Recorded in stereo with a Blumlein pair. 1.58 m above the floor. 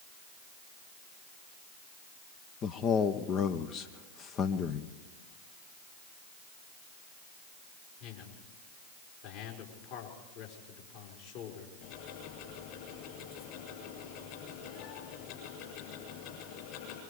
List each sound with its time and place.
2.6 s a man speaking: 30° left, 1.1 m
8.0 s a man speaking: 50° left, 4.5 m
11.8 s ticking: 40° left, 7.5 m